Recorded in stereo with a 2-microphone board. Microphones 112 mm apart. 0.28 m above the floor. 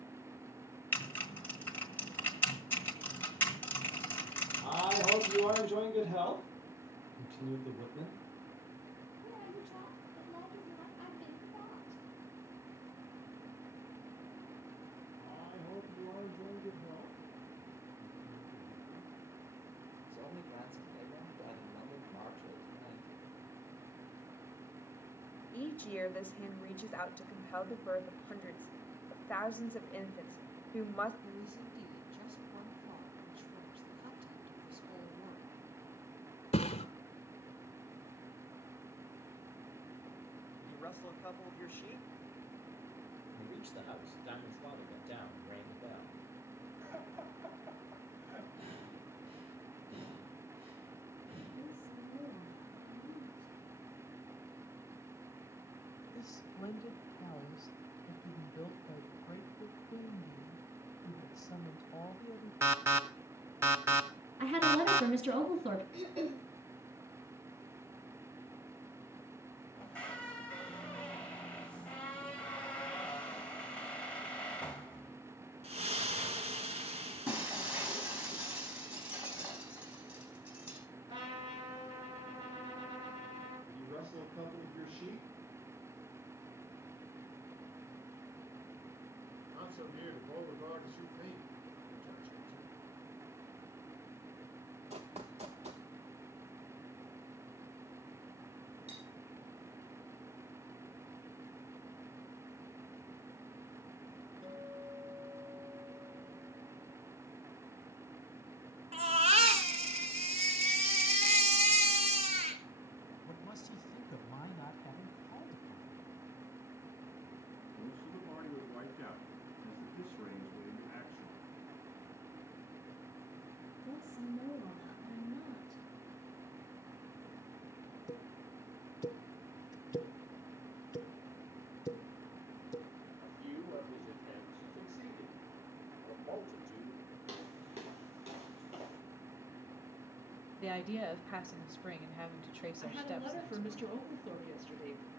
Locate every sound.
0.9 s typing on a keyboard: 20° left (ahead or behind), 1.7 m
4.6 s a man speaking: 70° right (ahead or behind), 8.5 m
9.2 s a woman speaking: 80° right, 7 m
15.2 s a man speaking: 30° right (ahead or behind), 2.5 m
20.1 s a man speaking: 60° right (ahead or behind), 4.5 m
25.5 s a woman speaking: 15° left (ahead or behind), 1.0 m
31.2 s a woman speaking: 55° right (ahead or behind), 2.5 m
36.5 s a thud: 75° left (ahead or behind), 0.9 m
40.6 s a man speaking: 20° left (ahead or behind), 0.9 m
43.3 s a man speaking: 65° right (ahead or behind), 6 m
46.8 s laughter: 20° right (ahead or behind), 1.4 m
48.6 s breathing: 60° right (ahead or behind), 3.5 m
51.5 s a woman speaking: 50° right (ahead or behind), 9 m
56.1 s a woman speaking: 30° left (ahead or behind), 1.4 m
62.6 s an alarm: 25° right (ahead or behind), 1.1 m
64.4 s a woman speaking: 65° right (ahead or behind), 2.5 m
65.9 s throat clearing: 70° right (ahead or behind), 2 m
69.7 s a squeak: 10° left (ahead or behind), 2 m
75.6 s a splash: 70° right (ahead or behind), 1.9 m
77.3 s breaking glass: 15° right (ahead or behind), 3.5 m
81.1 s a trumpet: 45° right (ahead or behind), 4.5 m
83.7 s a man speaking: 60° right (ahead or behind), 4 m
89.5 s a man speaking: 55° right (ahead or behind), 4 m
94.9 s running footsteps: 70° right (ahead or behind), 1.2 m
98.9 s cutlery clinking: 70° right (ahead or behind), 6.5 m
104.4 s a guitar: 50° right (ahead or behind), 4 m
108.9 s a baby crying: 75° right (ahead or behind), 1.6 m
113.3 s a man speaking: 35° left (ahead or behind), 1.1 m
117.8 s a man speaking: 10° right (ahead or behind), 2 m
123.8 s a woman speaking: 30° right (ahead or behind), 4 m
128.1 s a pop: 30° left (ahead or behind), 1.2 m
133.2 s a man speaking: 80° right, 9 m
137.3 s footsteps: 75° right (ahead or behind), 9 m; by 139.0 s 70° right (ahead or behind), 10 m
140.6 s a woman speaking: 15° right (ahead or behind), 1.1 m
142.8 s a woman speaking: 70° right (ahead or behind), 3.5 m